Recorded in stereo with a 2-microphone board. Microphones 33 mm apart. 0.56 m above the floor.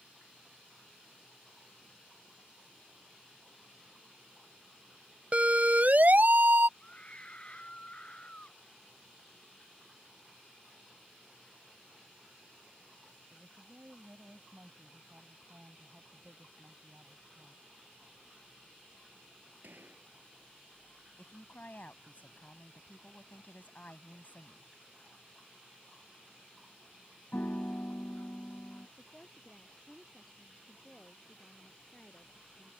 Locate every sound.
5.3 s a siren: 40° right (ahead or behind); by 6.7 s 65° right (ahead or behind)
6.8 s a scream: 35° left (ahead or behind)
13.3 s a woman speaking: 55° right (ahead or behind)
19.6 s a gunshot: 70° right (ahead or behind)
21.2 s a woman speaking: 55° left (ahead or behind)
27.3 s a piano: 60° left (ahead or behind)
29.0 s a woman speaking: 20° left (ahead or behind)